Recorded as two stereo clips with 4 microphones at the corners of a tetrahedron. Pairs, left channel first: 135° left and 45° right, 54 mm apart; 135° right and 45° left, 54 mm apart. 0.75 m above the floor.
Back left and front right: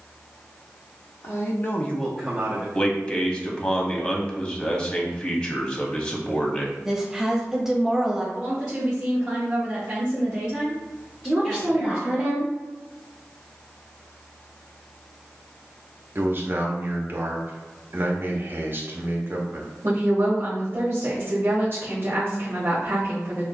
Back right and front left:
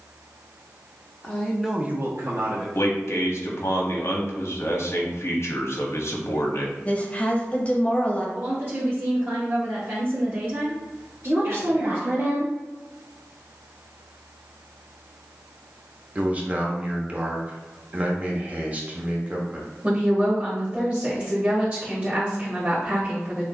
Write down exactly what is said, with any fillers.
Blake gazed upon the unprepossessing features of his subordinate. This has a demoralizing... Want the two to be seen climbing over that fence in the daytime? Do you understand that, Rodan? It was now near dark, and I made haste to make up my... When he awoke on the Thursday, Suvyalich came to ask him about packing for the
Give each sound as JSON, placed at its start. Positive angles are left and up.
{"t": 1.2, "sound": "a man speaking", "azimuth_deg": 155, "distance_m": 1.1}
{"t": 2.8, "sound": "a man speaking", "azimuth_deg": -160, "distance_m": 1.0}
{"t": 6.8, "sound": "a woman speaking", "azimuth_deg": -115, "distance_m": 0.9}
{"t": 8.3, "sound": "a woman speaking", "azimuth_deg": 25, "distance_m": 1.3}
{"t": 11.2, "sound": "a woman speaking", "azimuth_deg": 40, "distance_m": 1.7}
{"t": 16.1, "sound": "a man speaking", "azimuth_deg": -10, "distance_m": 0.8}
{"t": 19.8, "sound": "a woman speaking", "azimuth_deg": -10, "distance_m": 1.4}